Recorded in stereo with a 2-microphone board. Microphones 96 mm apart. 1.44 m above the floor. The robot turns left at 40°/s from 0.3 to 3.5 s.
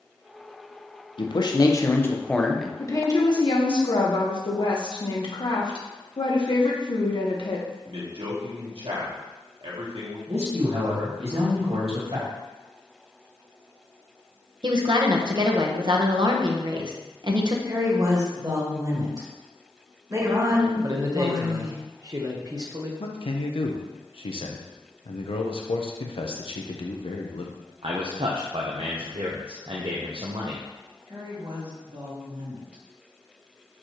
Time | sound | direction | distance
1.2 | a man speaking | 60° left | 0.8 m
2.8 | a woman speaking | 30° left (ahead or behind) | 1.3 m
7.8 | a man speaking | 75° right (ahead or behind) | 2 m
10.3 | a man speaking | 80° right | 1.8 m
14.6 | a woman speaking | 55° right (ahead or behind) | 0.9 m
17.7 | a woman speaking | 35° right (ahead or behind) | 1.7 m
20.8 | a man speaking | 40° right (ahead or behind) | 1.0 m
23.0 | a man speaking | 70° left (ahead or behind) | 0.8 m
27.8 | a man speaking | 65° right (ahead or behind) | 0.7 m
31.1 | a woman speaking | 60° right (ahead or behind) | 2 m